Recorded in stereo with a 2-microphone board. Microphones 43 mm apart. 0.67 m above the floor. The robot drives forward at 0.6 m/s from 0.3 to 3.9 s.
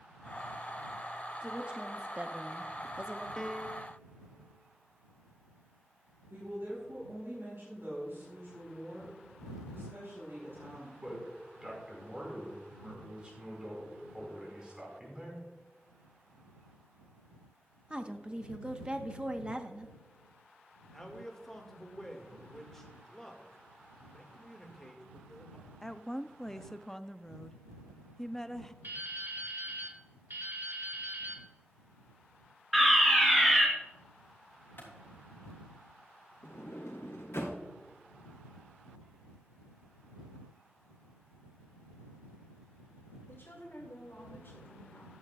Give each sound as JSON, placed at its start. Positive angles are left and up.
{"t": 1.4, "sound": "a woman speaking", "side_deg": -20, "distance_m": 0.8}
{"t": 3.4, "sound": "a piano", "side_deg": 15, "distance_m": 0.7}
{"t": 6.3, "sound": "a woman speaking", "side_deg": -60, "distance_m": 5.0}
{"t": 11.0, "sound": "a man speaking", "side_deg": -20, "distance_m": 5.0}
{"t": 17.9, "sound": "a woman speaking", "side_deg": -25, "distance_m": 1.0}
{"t": 20.9, "sound": "a man speaking", "side_deg": 10, "distance_m": 2.0}
{"t": 25.8, "sound": "a woman speaking", "side_deg": 10, "distance_m": 0.5}
{"t": 28.8, "sound": "dripping", "side_deg": -60, "distance_m": 2.0}
{"t": 32.7, "sound": "a fire alarm", "side_deg": 0, "distance_m": 3.5}
{"t": 34.8, "sound": "a clap", "side_deg": 60, "distance_m": 3.5}
{"t": 36.4, "sound": "a sliding door", "side_deg": 75, "distance_m": 1.7}
{"t": 43.3, "sound": "a woman speaking", "side_deg": 70, "distance_m": 2.5}